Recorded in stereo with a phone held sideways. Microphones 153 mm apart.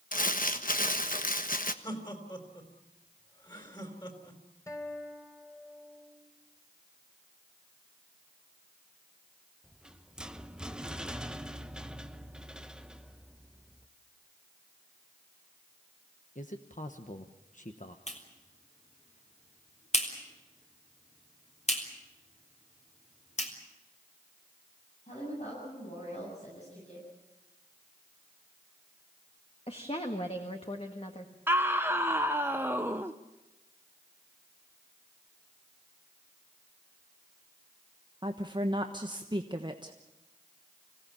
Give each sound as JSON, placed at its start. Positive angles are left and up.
{"t": 0.1, "sound": "crumpling", "side_deg": 65, "distance_m": 1.2}
{"t": 1.8, "sound": "laughter", "side_deg": 30, "distance_m": 4.5}
{"t": 4.7, "sound": "a guitar", "side_deg": 20, "distance_m": 2.5}
{"t": 9.6, "sound": "a rattle", "side_deg": -5, "distance_m": 0.8}
{"t": 16.4, "sound": "a man speaking", "side_deg": 55, "distance_m": 1.2}
{"t": 18.1, "sound": "a clap", "side_deg": 50, "distance_m": 3.5}
{"t": 25.1, "sound": "a woman speaking", "side_deg": 50, "distance_m": 8.5}
{"t": 29.7, "sound": "a woman speaking", "side_deg": 40, "distance_m": 1.7}
{"t": 31.5, "sound": "a scream", "side_deg": -15, "distance_m": 0.8}
{"t": 38.2, "sound": "a woman speaking", "side_deg": -30, "distance_m": 1.2}